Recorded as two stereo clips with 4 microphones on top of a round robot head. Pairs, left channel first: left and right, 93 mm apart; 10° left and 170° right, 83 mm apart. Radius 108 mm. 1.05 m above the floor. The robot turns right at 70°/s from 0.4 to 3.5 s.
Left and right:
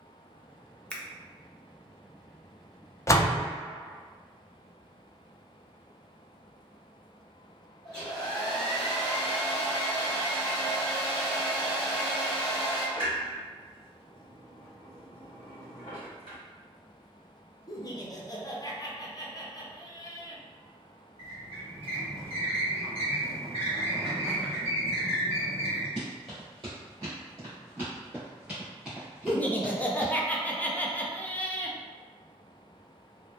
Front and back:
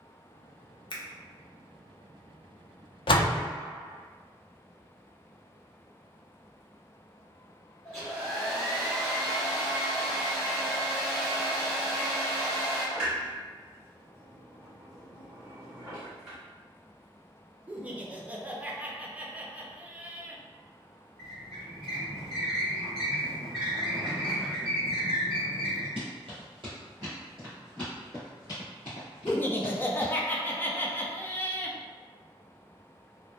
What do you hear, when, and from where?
0.9 s a finger snap: 10° left, 0.5 m; by 1.0 s 20° left, 0.5 m
3.1 s a door slam: 30° left, 0.5 m; by 3.4 s 50° left, 0.5 m
7.8 s a hair dryer: 80° left, 0.8 m
12.9 s a clunk: 110° left, 1.0 m
17.7 s laughter: 120° left, 0.6 m
21.2 s a squeak: 75° right, 1.4 m
26.0 s running footsteps: 150° right, 1.3 m; by 30.1 s straight ahead, 1.6 m
29.2 s laughter: 40° left, 0.6 m